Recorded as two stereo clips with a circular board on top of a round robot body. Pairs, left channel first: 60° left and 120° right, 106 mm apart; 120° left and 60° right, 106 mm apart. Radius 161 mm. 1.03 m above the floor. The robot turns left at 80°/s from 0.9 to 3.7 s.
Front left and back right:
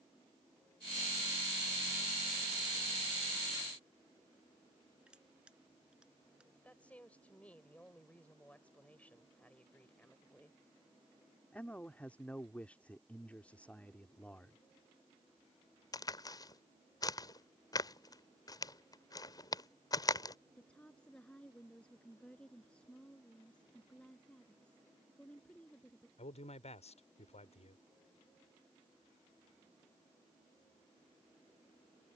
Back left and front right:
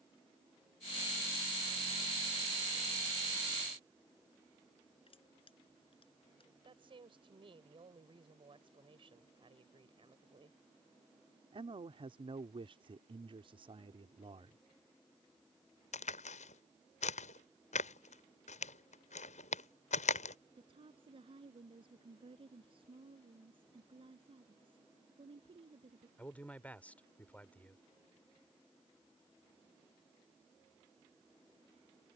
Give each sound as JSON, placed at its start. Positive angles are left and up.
{"t": 5.1, "sound": "crushing", "azimuth_deg": 160}
{"t": 6.6, "sound": "a woman speaking", "azimuth_deg": -20}
{"t": 11.5, "sound": "a man speaking", "azimuth_deg": -20}
{"t": 15.9, "sound": "a crack", "azimuth_deg": 115}
{"t": 20.6, "sound": "a woman speaking", "azimuth_deg": -20}
{"t": 26.2, "sound": "a man speaking", "azimuth_deg": 45}